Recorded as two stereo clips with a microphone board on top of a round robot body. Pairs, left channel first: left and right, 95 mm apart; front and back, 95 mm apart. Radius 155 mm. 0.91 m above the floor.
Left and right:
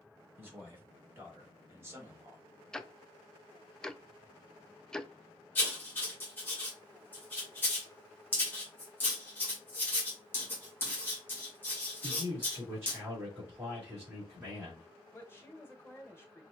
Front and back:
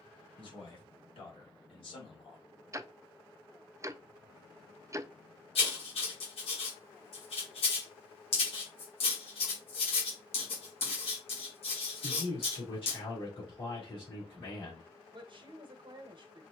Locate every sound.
0.4 s a man speaking: 20° right, 3 m; by 2.4 s 30° right, 1.5 m
2.7 s ticking: 170° left, 0.5 m
5.5 s writing: 20° left, 1.8 m
12.0 s a man speaking: 25° right, 3 m
15.1 s a woman speaking: 155° left, 1.4 m